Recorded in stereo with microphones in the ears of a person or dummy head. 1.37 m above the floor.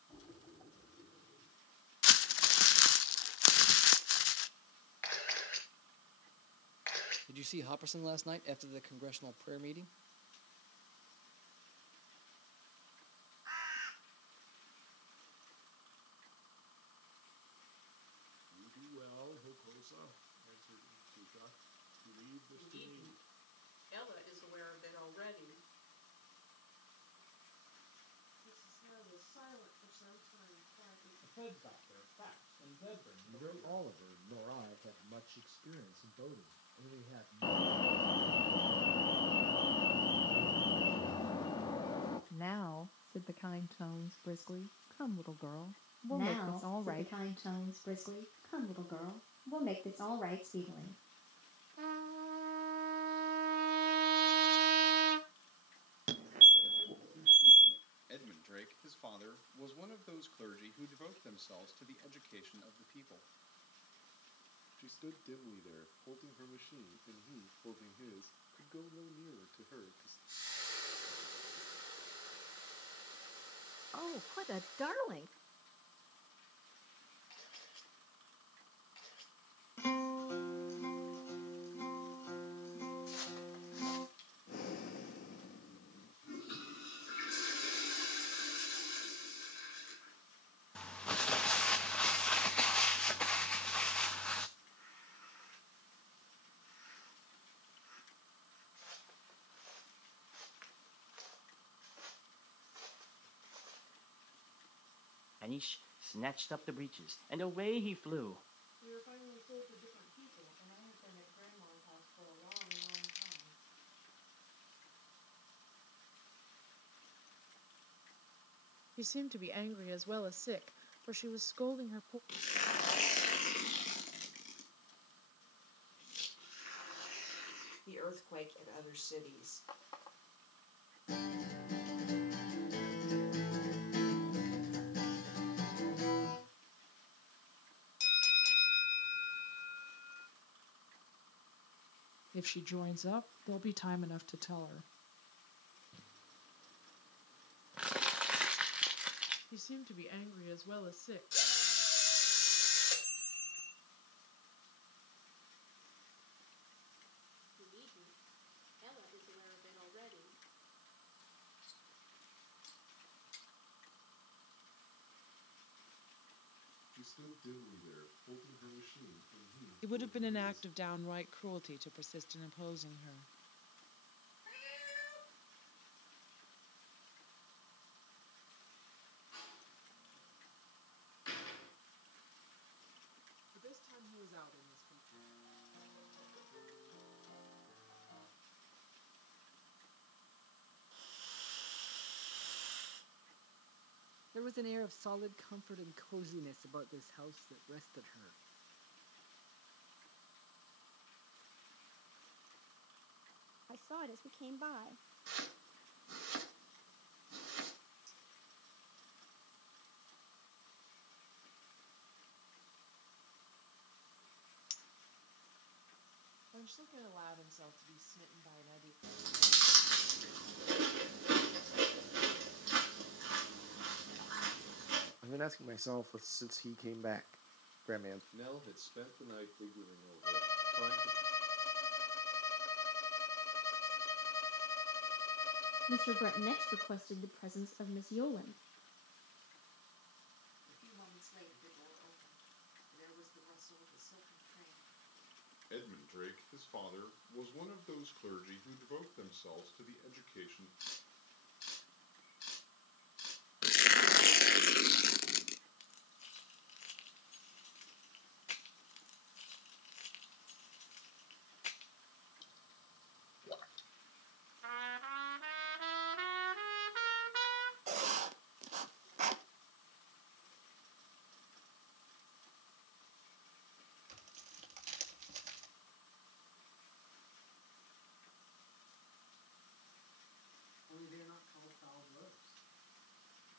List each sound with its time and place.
0.1 s a splash: 15° left (ahead or behind), 8 m
2.0 s crumpling: 75° left (ahead or behind), 0.5 m
5.0 s a camera shutter: 15° left (ahead or behind), 5.5 m
7.3 s a man speaking: 45° right (ahead or behind), 0.7 m
13.4 s a bird: 15° right (ahead or behind), 2 m
18.5 s a man speaking: 90° right, 1.8 m
22.6 s a woman speaking: 85° left, 5.5 m
28.4 s a woman speaking: 60° left (ahead or behind), 8.5 m
31.2 s a man speaking: 30° left (ahead or behind), 5.5 m
33.2 s a man speaking: 50° right (ahead or behind), 1.4 m
37.4 s an alarm: 30° left (ahead or behind), 1.3 m
42.3 s a woman speaking: 20° left (ahead or behind), 0.6 m
46.1 s a woman speaking: 15° left (ahead or behind), 3.5 m
51.8 s a trumpet: 55° right (ahead or behind), 1.6 m
56.1 s a fire alarm: 45° right (ahead or behind), 1.0 m
58.1 s a man speaking: 5° right (ahead or behind), 3.5 m
64.8 s a man speaking: 5° left (ahead or behind), 2.5 m
70.3 s frying: 15° right (ahead or behind), 4.5 m
73.9 s a woman speaking: 5° left (ahead or behind), 0.9 m
77.3 s a camera shutter: 30° left (ahead or behind), 10 m
79.8 s a guitar: 20° left (ahead or behind), 1.8 m
83.1 s footsteps: 60° left (ahead or behind), 4 m; by 84.3 s 55° left (ahead or behind), 3 m
84.5 s breathing: 55° left (ahead or behind), 1.2 m
86.2 s a toilet flushing: 60° left (ahead or behind), 6 m
90.8 s crumpling: 10° left (ahead or behind), 1.1 m
94.6 s tearing paper: 15° left (ahead or behind), 8 m
98.7 s footsteps: 15° left (ahead or behind), 5.5 m; by 104.0 s 20° right (ahead or behind), 4.5 m
105.4 s a man speaking: centre (ahead or behind), 1.0 m
108.8 s a woman speaking: 45° left (ahead or behind), 6.5 m
112.5 s a rattle: 35° left (ahead or behind), 0.9 m
119.0 s a woman speaking: 20° right (ahead or behind), 0.7 m
122.3 s tearing paper: 45° left (ahead or behind), 2 m
126.4 s tearing paper: 45° left (ahead or behind), 10 m
127.9 s a woman speaking: 40° left (ahead or behind), 4.5 m
129.7 s a running tap: 25° left (ahead or behind), 1.6 m
131.1 s a guitar: 45° left (ahead or behind), 2 m
138.0 s a bell: 40° left (ahead or behind), 1.5 m
142.3 s a woman speaking: 80° left, 0.9 m
145.9 s crumpling: centre (ahead or behind), 1.3 m
149.5 s a woman speaking: 65° left (ahead or behind), 1.1 m
151.3 s a drill: 70° left (ahead or behind), 4 m
152.9 s a bell: 25° left (ahead or behind), 10 m
157.6 s a woman speaking: 25° right (ahead or behind), 4 m
161.6 s cutlery clinking: 75° left (ahead or behind), 4.5 m
166.9 s a man speaking: 55° left (ahead or behind), 9.5 m
169.8 s a woman speaking: 35° left (ahead or behind), 0.6 m
174.5 s a cat meowing: 45° left (ahead or behind), 1.6 m
179.3 s a door slam: 25° left (ahead or behind), 9.5 m
183.5 s a woman speaking: 70° right (ahead or behind), 3 m
185.1 s a piano: 70° left (ahead or behind), 6 m
190.9 s a hiss: 65° right (ahead or behind), 0.9 m
194.3 s a man speaking: 65° right (ahead or behind), 0.5 m
203.7 s a woman speaking: 30° right (ahead or behind), 0.6 m
205.3 s chopping: 65° right (ahead or behind), 3.5 m
208.1 s a clink: 45° right (ahead or behind), 2.5 m
214.7 s a clink: 25° left (ahead or behind), 0.9 m
216.5 s a woman speaking: 30° right (ahead or behind), 1.8 m
219.0 s chewing: 80° right, 2.5 m
225.2 s a man speaking: 10° right (ahead or behind), 0.8 m
228.3 s a man speaking: 30° right (ahead or behind), 3 m
230.2 s a violin: 10° left (ahead or behind), 0.5 m
235.9 s a woman speaking: 55° left (ahead or behind), 1.6 m
240.7 s a woman speaking: 60° left (ahead or behind), 8 m
245.7 s a man speaking: 55° left (ahead or behind), 4 m
250.8 s a camera shutter: 65° left (ahead or behind), 7 m
253.6 s tearing paper: 45° left (ahead or behind), 0.5 m
255.8 s keys jangling: 40° left (ahead or behind), 0.8 m
262.4 s a pop: 25° left (ahead or behind), 2 m
264.6 s a trumpet: 70° right (ahead or behind), 1.8 m
267.9 s writing: 45° right (ahead or behind), 1.4 m
274.1 s tearing paper: 50° right (ahead or behind), 3 m
280.9 s a man speaking: 65° left (ahead or behind), 8 m